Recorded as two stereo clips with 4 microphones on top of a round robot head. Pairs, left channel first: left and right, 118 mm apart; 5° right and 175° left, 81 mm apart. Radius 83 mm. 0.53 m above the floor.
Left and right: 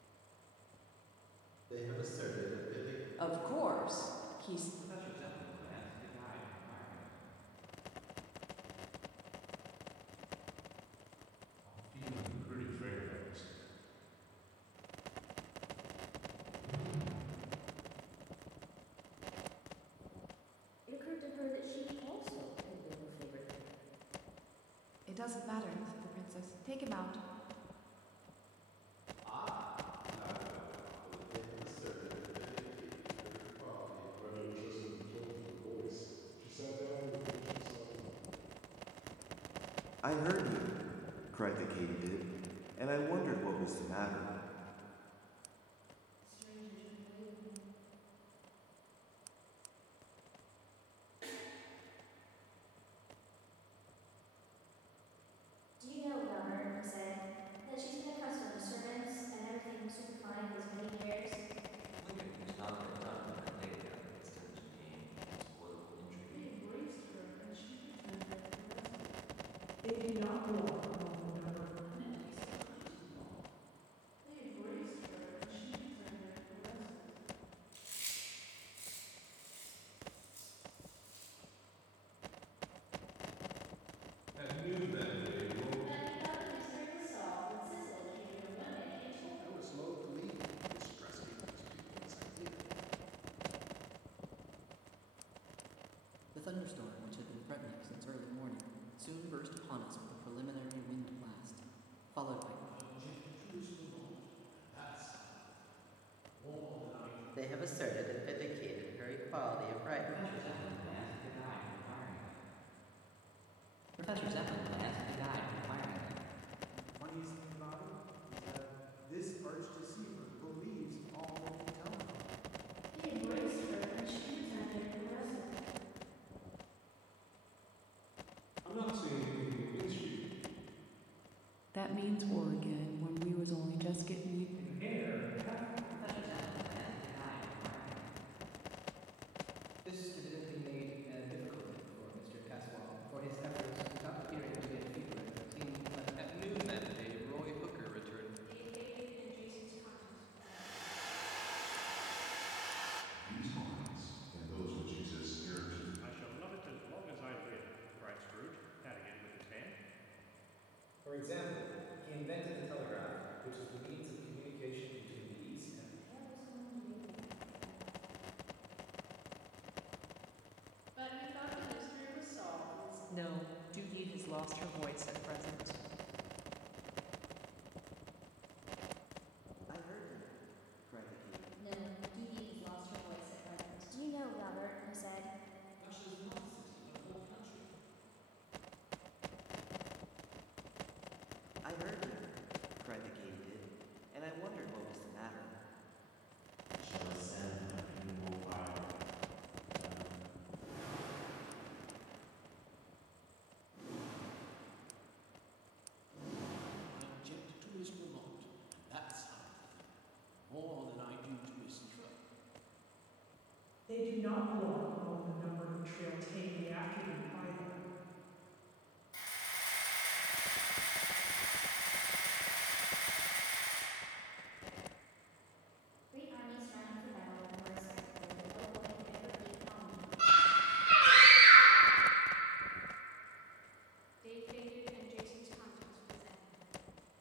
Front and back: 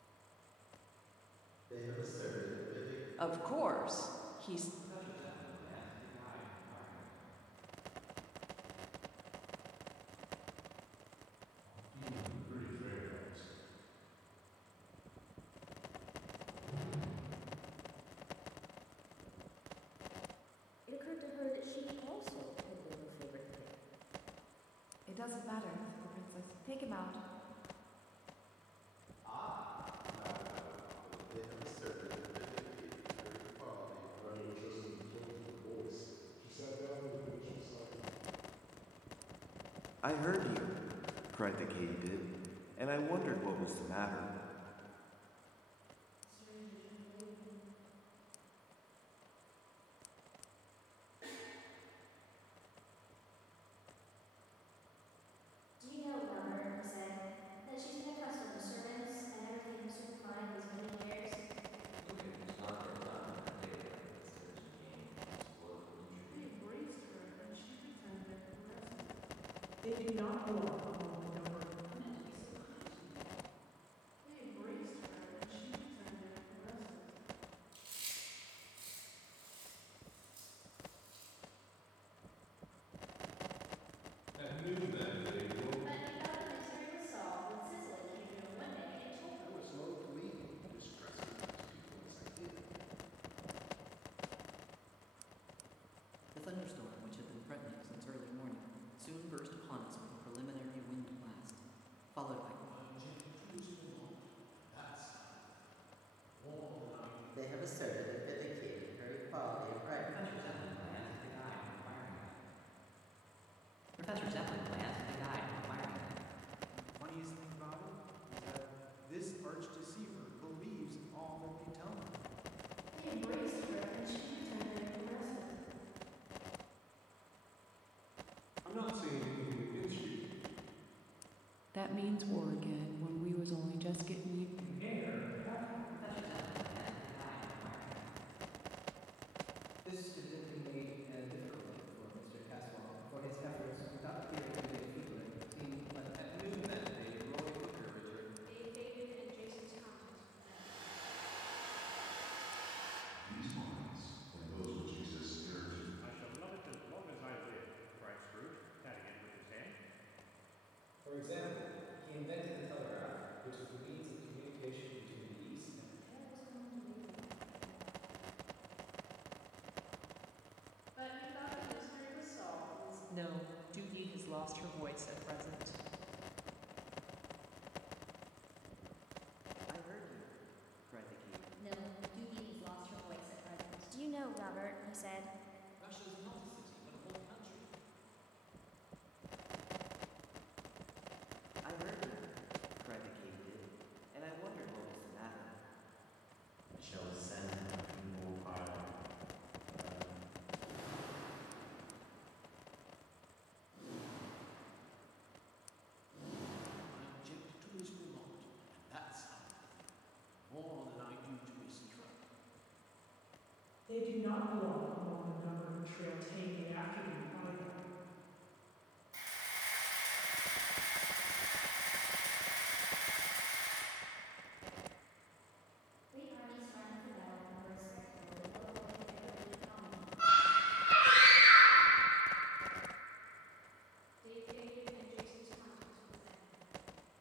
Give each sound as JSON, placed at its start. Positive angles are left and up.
{"t": 1.7, "sound": "a man speaking", "azimuth_deg": -120, "distance_m": 1.9}
{"t": 3.2, "sound": "a woman speaking", "azimuth_deg": 75, "distance_m": 0.8}
{"t": 4.8, "sound": "a man speaking", "azimuth_deg": -150, "distance_m": 1.4}
{"t": 11.6, "sound": "a man speaking", "azimuth_deg": -175, "distance_m": 2.5}
{"t": 16.5, "sound": "a whoosh", "azimuth_deg": -105, "distance_m": 1.2}
{"t": 20.9, "sound": "a woman speaking", "azimuth_deg": 35, "distance_m": 0.9}
{"t": 25.1, "sound": "a woman speaking", "azimuth_deg": -15, "distance_m": 0.7}
{"t": 29.2, "sound": "a man speaking", "azimuth_deg": -55, "distance_m": 2.0}
{"t": 31.3, "sound": "a man speaking", "azimuth_deg": 80, "distance_m": 2.5}
{"t": 34.2, "sound": "a man speaking", "azimuth_deg": -35, "distance_m": 1.5}
{"t": 40.0, "sound": "a man speaking", "azimuth_deg": 40, "distance_m": 0.7}
{"t": 46.2, "sound": "a woman speaking", "azimuth_deg": -75, "distance_m": 2.5}
{"t": 51.2, "sound": "a snare drum", "azimuth_deg": -120, "distance_m": 2.5}
{"t": 55.8, "sound": "a woman speaking", "azimuth_deg": -40, "distance_m": 1.9}
{"t": 62.0, "sound": "a man speaking", "azimuth_deg": 180, "distance_m": 2.5}
{"t": 66.3, "sound": "a woman speaking", "azimuth_deg": 60, "distance_m": 1.9}
{"t": 69.8, "sound": "a woman speaking", "azimuth_deg": 95, "distance_m": 1.9}
{"t": 71.8, "sound": "a woman speaking", "azimuth_deg": -60, "distance_m": 3.0}
{"t": 74.2, "sound": "a woman speaking", "azimuth_deg": 95, "distance_m": 3.0}
{"t": 77.7, "sound": "chewing", "azimuth_deg": 160, "distance_m": 2.0}
{"t": 84.4, "sound": "a man speaking", "azimuth_deg": -20, "distance_m": 1.9}
{"t": 85.8, "sound": "a woman speaking", "azimuth_deg": 105, "distance_m": 1.6}
{"t": 89.4, "sound": "a man speaking", "azimuth_deg": -55, "distance_m": 1.2}
{"t": 96.3, "sound": "a man speaking", "azimuth_deg": -90, "distance_m": 0.7}
{"t": 102.7, "sound": "a man speaking", "azimuth_deg": 25, "distance_m": 2.5}
{"t": 107.4, "sound": "a man speaking", "azimuth_deg": -165, "distance_m": 1.1}
{"t": 110.0, "sound": "a man speaking", "azimuth_deg": 60, "distance_m": 2.5}
{"t": 114.0, "sound": "a man speaking", "azimuth_deg": -95, "distance_m": 1.0}
{"t": 116.7, "sound": "a man speaking", "azimuth_deg": 85, "distance_m": 1.2}
{"t": 122.9, "sound": "a woman speaking", "azimuth_deg": 40, "distance_m": 3.0}
{"t": 128.7, "sound": "a man speaking", "azimuth_deg": 120, "distance_m": 1.8}
{"t": 131.7, "sound": "a woman speaking", "azimuth_deg": 140, "distance_m": 0.6}
{"t": 134.6, "sound": "a man speaking", "azimuth_deg": -15, "distance_m": 2.5}
{"t": 135.9, "sound": "a man speaking", "azimuth_deg": -40, "distance_m": 1.5}
{"t": 139.8, "sound": "a man speaking", "azimuth_deg": -10, "distance_m": 1.4}
{"t": 146.2, "sound": "a man speaking", "azimuth_deg": 170, "distance_m": 1.0}
{"t": 148.5, "sound": "a woman speaking", "azimuth_deg": 100, "distance_m": 2.5}
{"t": 150.4, "sound": "a hair dryer", "azimuth_deg": 180, "distance_m": 0.8}
{"t": 153.1, "sound": "a man speaking", "azimuth_deg": 165, "distance_m": 2.0}
{"t": 156.0, "sound": "a man speaking", "azimuth_deg": 5, "distance_m": 0.7}
{"t": 161.1, "sound": "a man speaking", "azimuth_deg": 160, "distance_m": 2.5}
{"t": 166.0, "sound": "a woman speaking", "azimuth_deg": -15, "distance_m": 1.8}
{"t": 171.0, "sound": "a woman speaking", "azimuth_deg": -50, "distance_m": 1.3}
{"t": 173.1, "sound": "a woman speaking", "azimuth_deg": 145, "distance_m": 0.8}
{"t": 179.7, "sound": "a man speaking", "azimuth_deg": 110, "distance_m": 0.8}
{"t": 181.6, "sound": "a woman speaking", "azimuth_deg": 110, "distance_m": 1.0}
{"t": 183.9, "sound": "a woman speaking", "azimuth_deg": 90, "distance_m": 0.7}
{"t": 185.8, "sound": "a man speaking", "azimuth_deg": 70, "distance_m": 1.9}
{"t": 191.6, "sound": "a man speaking", "azimuth_deg": -165, "distance_m": 0.9}
{"t": 196.8, "sound": "a man speaking", "azimuth_deg": 100, "distance_m": 2.5}
{"t": 200.5, "sound": "a whoosh", "azimuth_deg": 10, "distance_m": 3.0}
{"t": 206.9, "sound": "a man speaking", "azimuth_deg": -90, "distance_m": 0.9}
{"t": 213.9, "sound": "a woman speaking", "azimuth_deg": 0, "distance_m": 2.5}
{"t": 219.1, "sound": "a camera shutter", "azimuth_deg": 140, "distance_m": 2.5}
{"t": 226.1, "sound": "a woman speaking", "azimuth_deg": -145, "distance_m": 1.5}
{"t": 230.2, "sound": "a scream", "azimuth_deg": -65, "distance_m": 2.5}
{"t": 234.2, "sound": "a woman speaking", "azimuth_deg": -175, "distance_m": 1.4}